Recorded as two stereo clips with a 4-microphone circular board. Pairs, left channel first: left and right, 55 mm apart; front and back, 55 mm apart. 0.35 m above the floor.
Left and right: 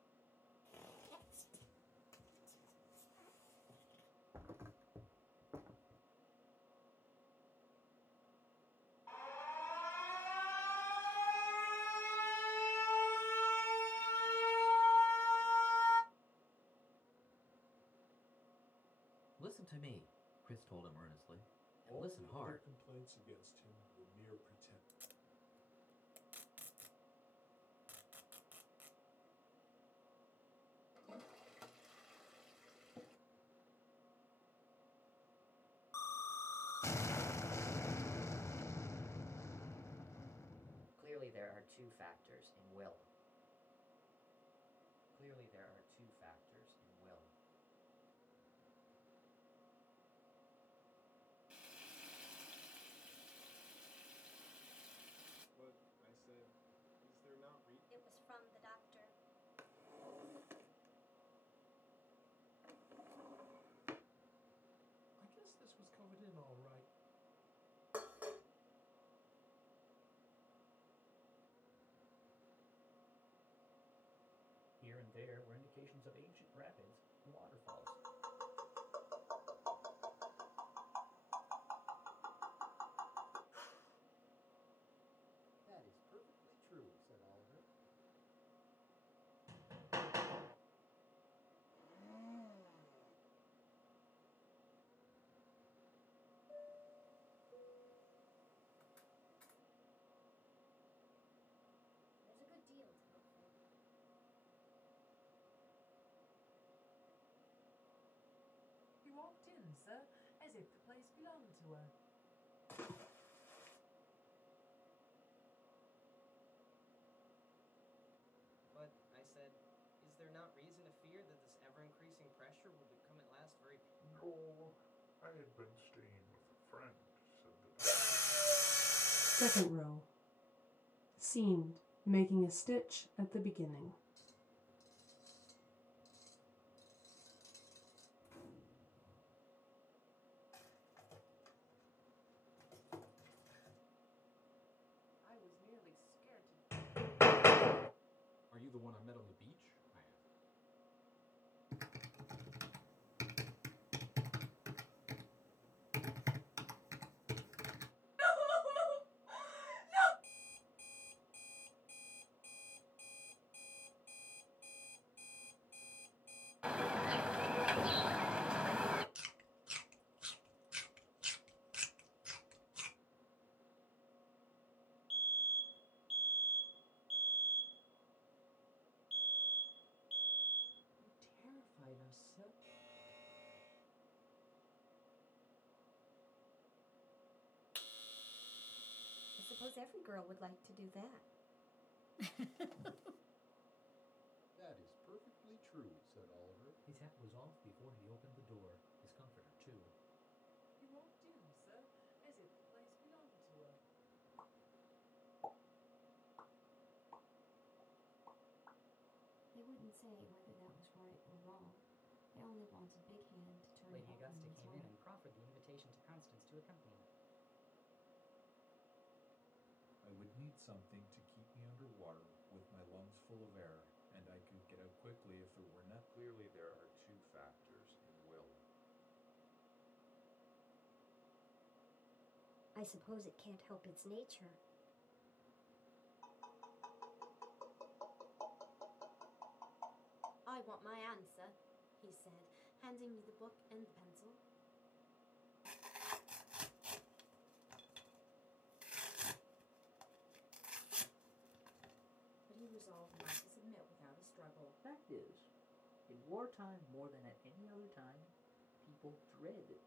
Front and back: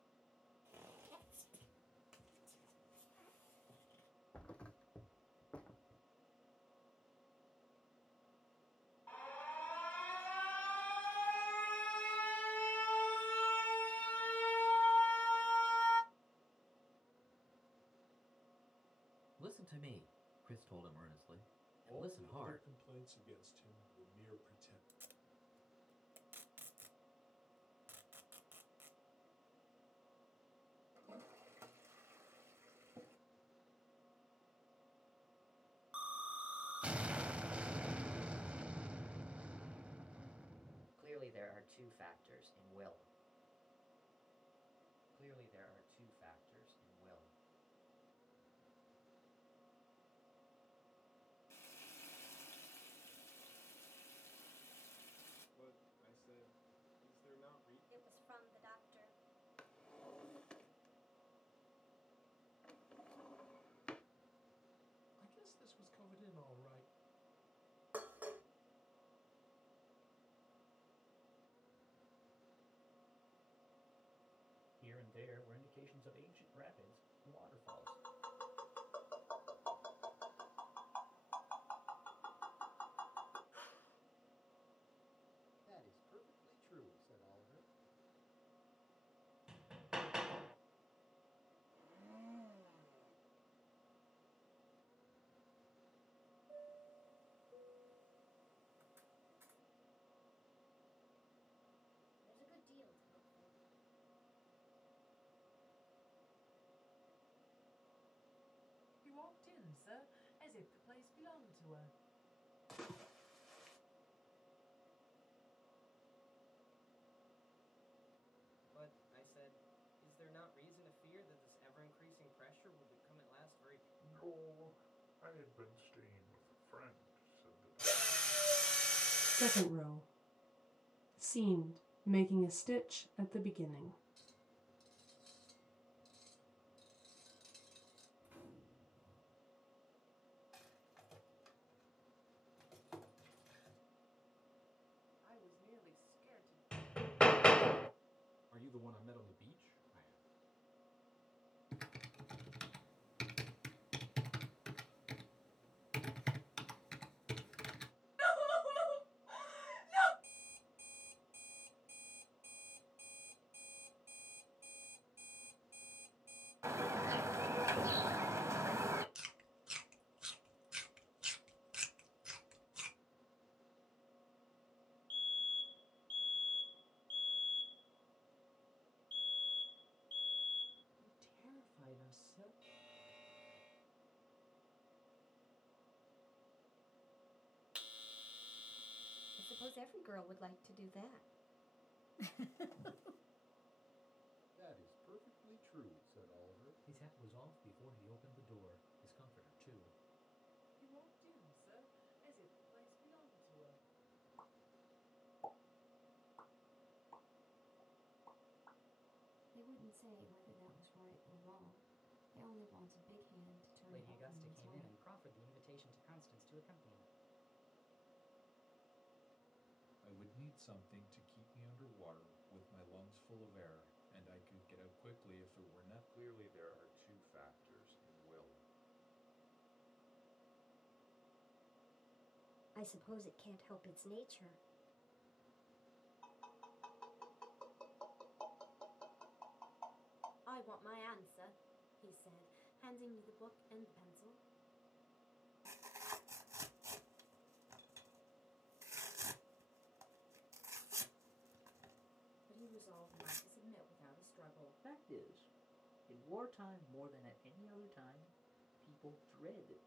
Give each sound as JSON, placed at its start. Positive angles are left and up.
{"t": 0.7, "sound": "footsteps", "azimuth_deg": 140, "distance_m": 1.4}
{"t": 4.3, "sound": "a thud", "azimuth_deg": -65, "distance_m": 0.6}
{"t": 9.1, "sound": "an alarm", "azimuth_deg": 50, "distance_m": 1.5}
{"t": 19.4, "sound": "a man speaking", "azimuth_deg": 135, "distance_m": 1.0}
{"t": 21.9, "sound": "a man speaking", "azimuth_deg": 105, "distance_m": 2.0}
{"t": 24.9, "sound": "tape being pulled", "azimuth_deg": -140, "distance_m": 0.5}
{"t": 30.9, "sound": "a toilet flushing", "azimuth_deg": -170, "distance_m": 0.7}
{"t": 35.9, "sound": "an explosion", "azimuth_deg": 115, "distance_m": 0.5}
{"t": 41.0, "sound": "a man speaking", "azimuth_deg": -125, "distance_m": 1.5}
{"t": 45.1, "sound": "a man speaking", "azimuth_deg": -125, "distance_m": 1.9}
{"t": 51.5, "sound": "frying", "azimuth_deg": -20, "distance_m": 1.1}
{"t": 55.6, "sound": "a man speaking", "azimuth_deg": -30, "distance_m": 1.3}
{"t": 57.9, "sound": "a woman speaking", "azimuth_deg": 165, "distance_m": 1.7}
{"t": 59.6, "sound": "a drawer", "azimuth_deg": -65, "distance_m": 0.5}
{"t": 65.2, "sound": "a man speaking", "azimuth_deg": -70, "distance_m": 1.2}
{"t": 67.9, "sound": "dishes clattering", "azimuth_deg": -135, "distance_m": 0.8}
{"t": 74.8, "sound": "a man speaking", "azimuth_deg": -120, "distance_m": 1.7}
{"t": 77.7, "sound": "tapping", "azimuth_deg": -55, "distance_m": 1.4}
{"t": 83.5, "sound": "breathing", "azimuth_deg": 50, "distance_m": 0.7}
{"t": 85.7, "sound": "a man speaking", "azimuth_deg": -70, "distance_m": 1.3}
{"t": 89.5, "sound": "hammering", "azimuth_deg": -100, "distance_m": 0.6}
{"t": 91.7, "sound": "a blender", "azimuth_deg": 130, "distance_m": 1.6}
{"t": 96.5, "sound": "a chime", "azimuth_deg": 155, "distance_m": 1.5}
{"t": 102.2, "sound": "a woman speaking", "azimuth_deg": -55, "distance_m": 1.4}
{"t": 109.0, "sound": "a woman speaking", "azimuth_deg": 75, "distance_m": 2.5}
{"t": 112.7, "sound": "a splash", "azimuth_deg": 85, "distance_m": 1.4}
{"t": 118.7, "sound": "a man speaking", "azimuth_deg": -20, "distance_m": 1.2}
{"t": 124.0, "sound": "a man speaking", "azimuth_deg": 130, "distance_m": 2.0}
{"t": 127.8, "sound": "a drill", "azimuth_deg": 70, "distance_m": 2.5}
{"t": 129.3, "sound": "a woman speaking", "azimuth_deg": 90, "distance_m": 1.4}
{"t": 134.2, "sound": "a clink", "azimuth_deg": 85, "distance_m": 2.0}
{"t": 138.2, "sound": "a gunshot", "azimuth_deg": 125, "distance_m": 1.5}
{"t": 140.5, "sound": "a rattle", "azimuth_deg": 95, "distance_m": 1.7}
{"t": 145.2, "sound": "a woman speaking", "azimuth_deg": 130, "distance_m": 2.5}
{"t": 146.7, "sound": "hammering", "azimuth_deg": 70, "distance_m": 0.5}
{"t": 148.5, "sound": "a man speaking", "azimuth_deg": 165, "distance_m": 1.1}
{"t": 151.7, "sound": "typing on a keyboard", "azimuth_deg": -80, "distance_m": 0.8}
{"t": 158.2, "sound": "a scream", "azimuth_deg": -55, "distance_m": 1.1}
{"t": 160.2, "sound": "an alarm clock", "azimuth_deg": 140, "distance_m": 2.0}
{"t": 166.6, "sound": "a bird", "azimuth_deg": -160, "distance_m": 0.6}
{"t": 169.2, "sound": "chewing", "azimuth_deg": -130, "distance_m": 1.0}
{"t": 175.1, "sound": "a fire alarm", "azimuth_deg": -5, "distance_m": 1.9}
{"t": 181.0, "sound": "a woman speaking", "azimuth_deg": 125, "distance_m": 1.1}
{"t": 182.6, "sound": "a buzzer", "azimuth_deg": -105, "distance_m": 1.5}
{"t": 187.8, "sound": "a bell", "azimuth_deg": 125, "distance_m": 1.1}
{"t": 189.4, "sound": "a woman speaking", "azimuth_deg": -55, "distance_m": 1.1}
{"t": 192.2, "sound": "a giggle", "azimuth_deg": 0, "distance_m": 0.7}
{"t": 194.6, "sound": "a man speaking", "azimuth_deg": 175, "distance_m": 1.2}
{"t": 196.9, "sound": "a man speaking", "azimuth_deg": -55, "distance_m": 0.9}
{"t": 200.8, "sound": "a woman speaking", "azimuth_deg": 155, "distance_m": 1.6}
{"t": 204.4, "sound": "a pop", "azimuth_deg": 30, "distance_m": 1.6}
{"t": 209.5, "sound": "a woman speaking", "azimuth_deg": 140, "distance_m": 2.0}
{"t": 213.9, "sound": "a man speaking", "azimuth_deg": -55, "distance_m": 0.9}
{"t": 220.0, "sound": "a man speaking", "azimuth_deg": -75, "distance_m": 1.2}
{"t": 226.1, "sound": "a man speaking", "azimuth_deg": -135, "distance_m": 1.3}
{"t": 232.8, "sound": "a woman speaking", "azimuth_deg": -45, "distance_m": 0.9}
{"t": 236.2, "sound": "tapping", "azimuth_deg": 70, "distance_m": 1.8}
{"t": 240.5, "sound": "a woman speaking", "azimuth_deg": 20, "distance_m": 1.2}
{"t": 245.7, "sound": "tearing paper", "azimuth_deg": -160, "distance_m": 0.6}
{"t": 252.5, "sound": "a woman speaking", "azimuth_deg": 35, "distance_m": 1.2}
{"t": 254.8, "sound": "a man speaking", "azimuth_deg": -105, "distance_m": 1.2}